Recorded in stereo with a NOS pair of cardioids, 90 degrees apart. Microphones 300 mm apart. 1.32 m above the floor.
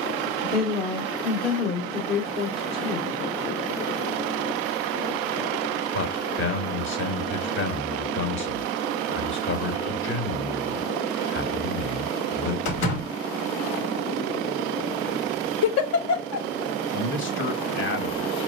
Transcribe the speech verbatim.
They love and venerate the great work too. But down the Sandpit Valley of Gunson, I discovered a genuine road, happily named Living. Mister Adams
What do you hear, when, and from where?
0.4 s a woman speaking: 35° left, 1.3 m
5.9 s a man speaking: 40° left, 1.5 m
12.7 s a door slam: 70° left, 2.0 m
15.6 s a giggle: 65° left, 1.0 m
16.9 s a man speaking: 40° left, 1.5 m